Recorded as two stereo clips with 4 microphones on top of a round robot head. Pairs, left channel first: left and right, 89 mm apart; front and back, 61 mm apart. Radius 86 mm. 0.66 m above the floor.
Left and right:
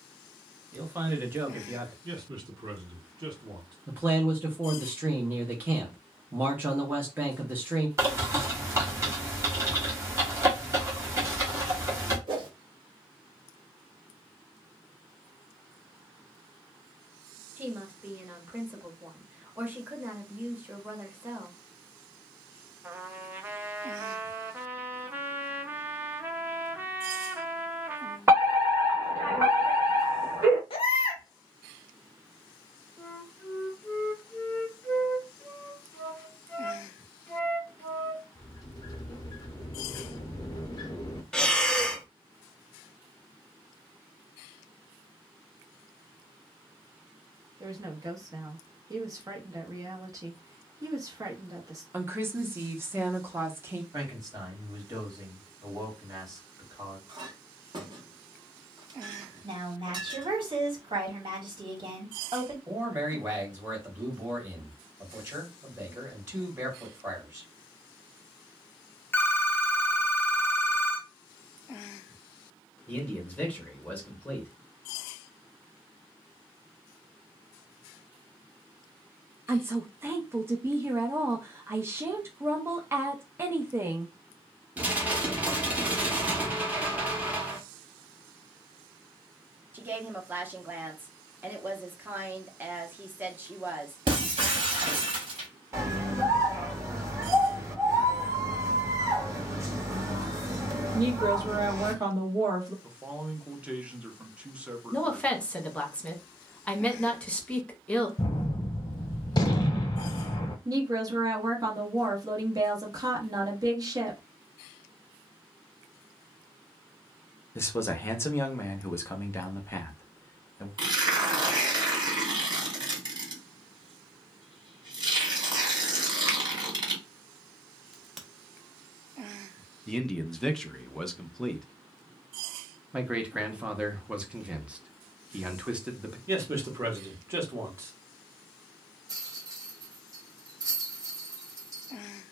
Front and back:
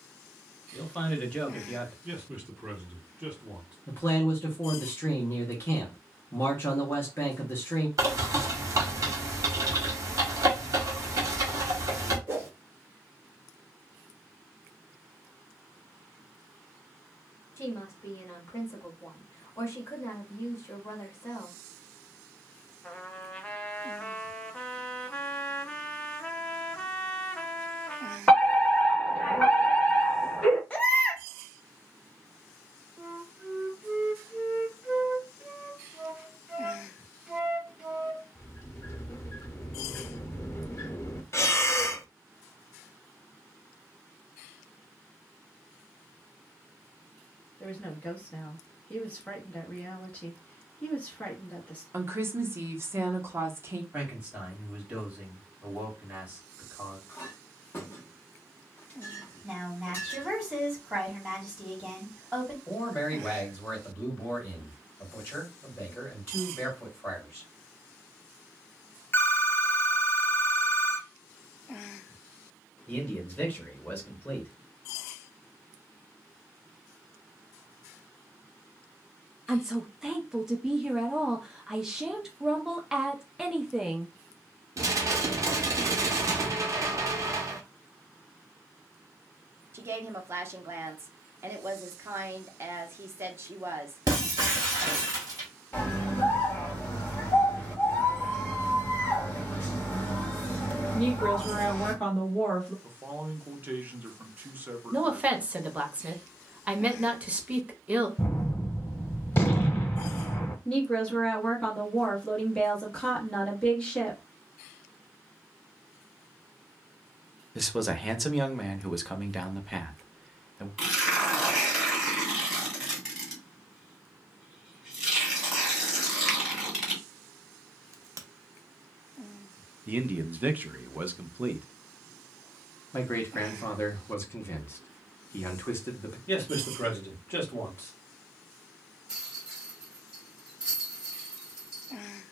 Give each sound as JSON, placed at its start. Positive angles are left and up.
{"t": 0.7, "sound": "a man speaking", "azimuth_deg": -55, "distance_m": 1.0}
{"t": 2.0, "sound": "a man speaking", "azimuth_deg": -105, "distance_m": 1.6}
{"t": 3.9, "sound": "a man speaking", "azimuth_deg": -30, "distance_m": 0.8}
{"t": 8.0, "sound": "a bird", "azimuth_deg": -150, "distance_m": 1.0}
{"t": 12.3, "sound": "a whoosh", "azimuth_deg": -125, "distance_m": 0.9}
{"t": 17.6, "sound": "a woman speaking", "azimuth_deg": -25, "distance_m": 1.1}
{"t": 22.8, "sound": "a trumpet", "azimuth_deg": -45, "distance_m": 0.6}
{"t": 28.3, "sound": "a fire alarm", "azimuth_deg": -65, "distance_m": 1.6}
{"t": 30.7, "sound": "a baby crying", "azimuth_deg": 70, "distance_m": 0.7}
{"t": 33.0, "sound": "a flute", "azimuth_deg": 130, "distance_m": 1.1}
{"t": 38.4, "sound": "a sliding door", "azimuth_deg": 45, "distance_m": 0.7}
{"t": 41.3, "sound": "breathing", "azimuth_deg": 10, "distance_m": 0.6}
{"t": 47.6, "sound": "a woman speaking", "azimuth_deg": -55, "distance_m": 0.8}
{"t": 51.9, "sound": "a woman speaking", "azimuth_deg": -145, "distance_m": 0.8}
{"t": 53.9, "sound": "a man speaking", "azimuth_deg": -115, "distance_m": 1.5}
{"t": 57.1, "sound": "a clink", "azimuth_deg": -55, "distance_m": 0.9}
{"t": 59.4, "sound": "a woman speaking", "azimuth_deg": -105, "distance_m": 1.7}
{"t": 62.7, "sound": "a man speaking", "azimuth_deg": -45, "distance_m": 1.6}
{"t": 69.1, "sound": "a phone ringing", "azimuth_deg": 35, "distance_m": 0.6}
{"t": 72.9, "sound": "a man speaking", "azimuth_deg": 35, "distance_m": 1.2}
{"t": 79.5, "sound": "a woman speaking", "azimuth_deg": -105, "distance_m": 0.6}
{"t": 84.8, "sound": "dishes clattering", "azimuth_deg": -160, "distance_m": 0.8}
{"t": 89.7, "sound": "a woman speaking", "azimuth_deg": -150, "distance_m": 0.8}
{"t": 94.1, "sound": "breaking glass", "azimuth_deg": -135, "distance_m": 1.1}
{"t": 95.7, "sound": "a scream", "azimuth_deg": -45, "distance_m": 1.4}
{"t": 100.9, "sound": "a woman speaking", "azimuth_deg": -70, "distance_m": 1.4}
{"t": 102.8, "sound": "a man speaking", "azimuth_deg": -155, "distance_m": 0.8}
{"t": 104.9, "sound": "a woman speaking", "azimuth_deg": 150, "distance_m": 0.8}
{"t": 108.2, "sound": "a gunshot", "azimuth_deg": 50, "distance_m": 0.9}
{"t": 110.7, "sound": "a woman speaking", "azimuth_deg": -65, "distance_m": 1.0}
{"t": 117.5, "sound": "a man speaking", "azimuth_deg": 95, "distance_m": 0.7}
{"t": 120.8, "sound": "tearing paper", "azimuth_deg": -95, "distance_m": 1.6}
{"t": 126.3, "sound": "a finger snap", "azimuth_deg": -70, "distance_m": 0.8}
{"t": 127.9, "sound": "a crack", "azimuth_deg": 180, "distance_m": 0.6}
{"t": 129.9, "sound": "a man speaking", "azimuth_deg": 170, "distance_m": 0.5}
{"t": 132.9, "sound": "a man speaking", "azimuth_deg": -20, "distance_m": 0.7}
{"t": 136.3, "sound": "a man speaking", "azimuth_deg": -40, "distance_m": 1.1}
{"t": 139.1, "sound": "a rattle", "azimuth_deg": -105, "distance_m": 1.3}